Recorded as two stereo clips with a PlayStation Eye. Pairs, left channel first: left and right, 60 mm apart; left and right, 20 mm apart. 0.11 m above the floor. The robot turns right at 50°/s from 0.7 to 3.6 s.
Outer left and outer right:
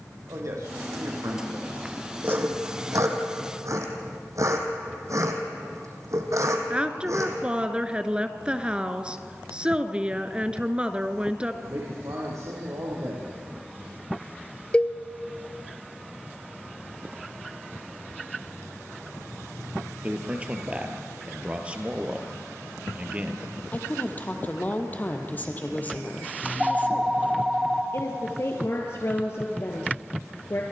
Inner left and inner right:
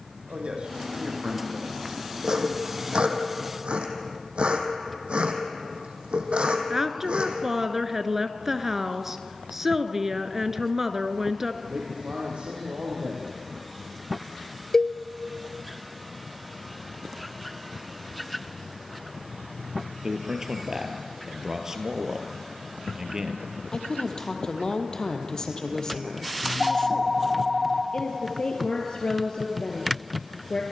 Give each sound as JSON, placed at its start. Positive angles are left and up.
{"t": 0.3, "sound": "a man speaking", "azimuth_deg": -100, "distance_m": 5.0}
{"t": 2.2, "sound": "sawing", "side_deg": -35, "distance_m": 3.5}
{"t": 6.7, "sound": "a woman speaking", "side_deg": -20, "distance_m": 1.2}
{"t": 11.6, "sound": "a man speaking", "side_deg": -70, "distance_m": 5.5}
{"t": 14.7, "sound": "a cowbell", "side_deg": 20, "distance_m": 1.2}
{"t": 20.0, "sound": "a man speaking", "side_deg": -25, "distance_m": 2.5}
{"t": 23.7, "sound": "a woman speaking", "side_deg": 30, "distance_m": 3.0}
{"t": 26.4, "sound": "a phone ringing", "side_deg": -10, "distance_m": 1.4}
{"t": 27.9, "sound": "a woman speaking", "side_deg": 50, "distance_m": 2.5}